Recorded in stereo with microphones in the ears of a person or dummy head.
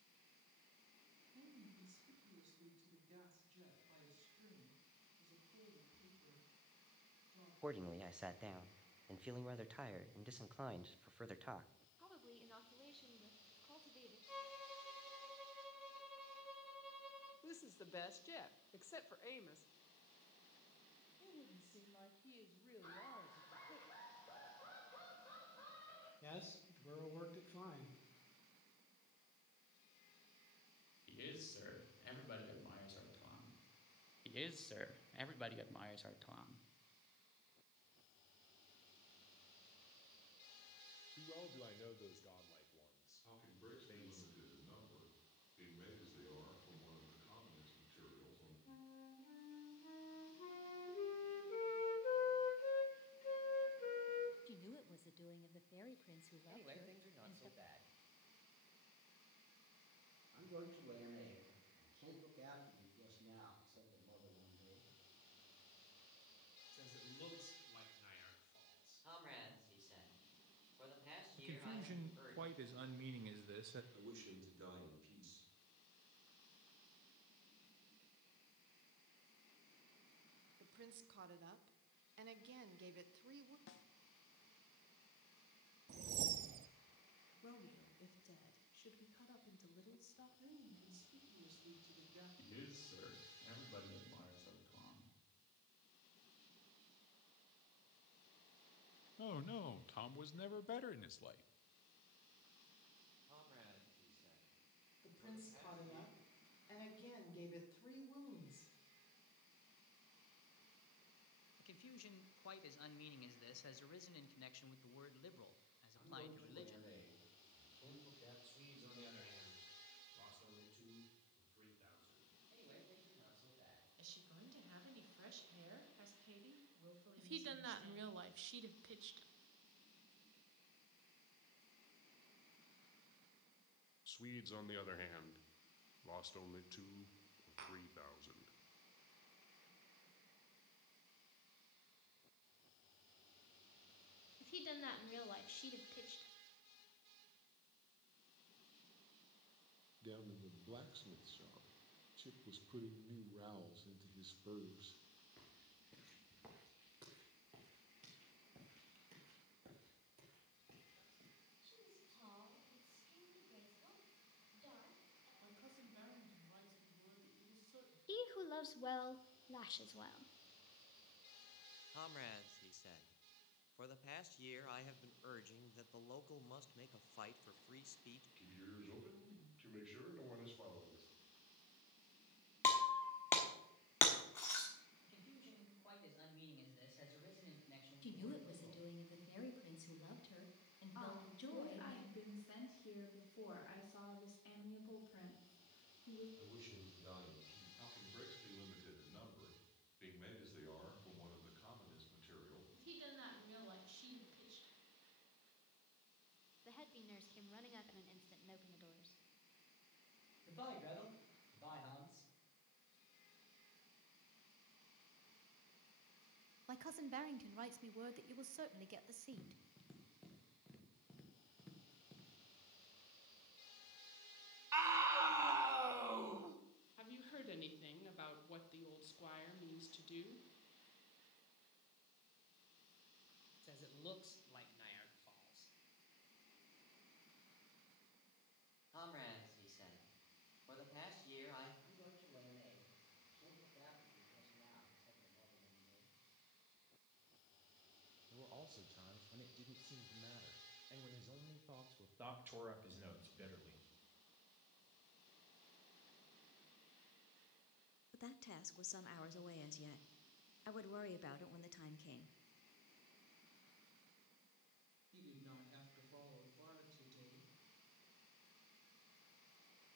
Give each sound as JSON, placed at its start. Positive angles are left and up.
{"t": 1.3, "sound": "a woman speaking", "side_deg": -40, "distance_m": 3.5}
{"t": 7.6, "sound": "a man speaking", "side_deg": -5, "distance_m": 0.5}
{"t": 12.0, "sound": "a woman speaking", "side_deg": 0, "distance_m": 0.9}
{"t": 14.3, "sound": "a violin", "side_deg": -5, "distance_m": 1.6}
{"t": 17.4, "sound": "a woman speaking", "side_deg": 15, "distance_m": 0.7}
{"t": 21.2, "sound": "a woman speaking", "side_deg": 15, "distance_m": 1.0}
{"t": 22.8, "sound": "laughter", "side_deg": 15, "distance_m": 6.5}
{"t": 26.2, "sound": "a man speaking", "side_deg": 15, "distance_m": 1.3}
{"t": 31.1, "sound": "a man speaking", "side_deg": 60, "distance_m": 3.0}
{"t": 34.2, "sound": "a man speaking", "side_deg": 5, "distance_m": 0.7}
{"t": 41.2, "sound": "a man speaking", "side_deg": 15, "distance_m": 0.7}
{"t": 43.2, "sound": "a man speaking", "side_deg": 5, "distance_m": 5.0}
{"t": 48.6, "sound": "a flute", "side_deg": 40, "distance_m": 3.5}
{"t": 54.5, "sound": "a woman speaking", "side_deg": 15, "distance_m": 0.6}
{"t": 56.5, "sound": "a man speaking", "side_deg": -15, "distance_m": 1.5}
{"t": 60.3, "sound": "a man speaking", "side_deg": -50, "distance_m": 2.5}
{"t": 66.7, "sound": "a man speaking", "side_deg": 50, "distance_m": 2.5}
{"t": 69.0, "sound": "a man speaking", "side_deg": -5, "distance_m": 4.5}
{"t": 71.4, "sound": "a man speaking", "side_deg": -50, "distance_m": 0.6}
{"t": 73.9, "sound": "a man speaking", "side_deg": -75, "distance_m": 3.5}
{"t": 80.6, "sound": "a woman speaking", "side_deg": -60, "distance_m": 0.9}
{"t": 83.7, "sound": "a snare drum", "side_deg": 70, "distance_m": 0.7}
{"t": 85.9, "sound": "a whoosh", "side_deg": -50, "distance_m": 0.5}
{"t": 87.4, "sound": "a woman speaking", "side_deg": 55, "distance_m": 1.7}
{"t": 90.4, "sound": "a woman speaking", "side_deg": -85, "distance_m": 3.5}
{"t": 92.4, "sound": "a man speaking", "side_deg": 35, "distance_m": 2.5}
{"t": 99.2, "sound": "a man speaking", "side_deg": 50, "distance_m": 0.5}
{"t": 103.3, "sound": "a man speaking", "side_deg": -25, "distance_m": 1.4}
{"t": 105.0, "sound": "a woman speaking", "side_deg": 20, "distance_m": 4.0}
{"t": 111.6, "sound": "a man speaking", "side_deg": 80, "distance_m": 0.8}
{"t": 116.0, "sound": "a man speaking", "side_deg": 25, "distance_m": 4.5}
{"t": 118.4, "sound": "a man speaking", "side_deg": -35, "distance_m": 6.0}
{"t": 122.5, "sound": "a man speaking", "side_deg": -45, "distance_m": 3.0}
{"t": 124.0, "sound": "a woman speaking", "side_deg": -80, "distance_m": 2.0}
{"t": 127.2, "sound": "a woman speaking", "side_deg": -60, "distance_m": 0.8}
{"t": 134.1, "sound": "a man speaking", "side_deg": 20, "distance_m": 0.7}
{"t": 137.6, "sound": "tapping", "side_deg": -40, "distance_m": 1.5}
{"t": 144.4, "sound": "a woman speaking", "side_deg": 50, "distance_m": 1.2}
{"t": 150.0, "sound": "a man speaking", "side_deg": -25, "distance_m": 1.1}
{"t": 155.4, "sound": "footsteps", "side_deg": 15, "distance_m": 1.6}
{"t": 161.6, "sound": "a woman speaking", "side_deg": -40, "distance_m": 6.0}
{"t": 165.4, "sound": "a woman speaking", "side_deg": -80, "distance_m": 3.0}
{"t": 168.1, "sound": "a woman speaking", "side_deg": 25, "distance_m": 0.8}
{"t": 171.9, "sound": "a man speaking", "side_deg": 50, "distance_m": 0.5}
{"t": 178.4, "sound": "a man speaking", "side_deg": -5, "distance_m": 3.5}
{"t": 182.6, "sound": "breaking glass", "side_deg": 20, "distance_m": 1.2}
{"t": 185.0, "sound": "a man speaking", "side_deg": 15, "distance_m": 3.5}
{"t": 188.0, "sound": "a woman speaking", "side_deg": 70, "distance_m": 2.5}
{"t": 190.9, "sound": "a woman speaking", "side_deg": 70, "distance_m": 2.5}
{"t": 196.4, "sound": "a man speaking", "side_deg": -20, "distance_m": 6.5}
{"t": 197.8, "sound": "a man speaking", "side_deg": 5, "distance_m": 4.0}
{"t": 202.7, "sound": "a woman speaking", "side_deg": -75, "distance_m": 3.0}
{"t": 206.7, "sound": "a woman speaking", "side_deg": 10, "distance_m": 1.0}
{"t": 210.5, "sound": "a man speaking", "side_deg": 15, "distance_m": 3.5}
{"t": 216.7, "sound": "a woman speaking", "side_deg": -40, "distance_m": 0.6}
{"t": 219.3, "sound": "tapping", "side_deg": 0, "distance_m": 1.7}
{"t": 224.7, "sound": "a scream", "side_deg": -15, "distance_m": 1.8}
{"t": 227.0, "sound": "a woman speaking", "side_deg": 35, "distance_m": 1.2}
{"t": 233.6, "sound": "a man speaking", "side_deg": 25, "distance_m": 1.4}
{"t": 238.9, "sound": "a man speaking", "side_deg": 20, "distance_m": 2.5}
{"t": 241.8, "sound": "a man speaking", "side_deg": 5, "distance_m": 4.0}
{"t": 248.3, "sound": "a man speaking", "side_deg": -25, "distance_m": 0.8}
{"t": 252.2, "sound": "a man speaking", "side_deg": -10, "distance_m": 2.0}
{"t": 258.1, "sound": "a woman speaking", "side_deg": 55, "distance_m": 0.7}
{"t": 265.1, "sound": "a woman speaking", "side_deg": -90, "distance_m": 3.0}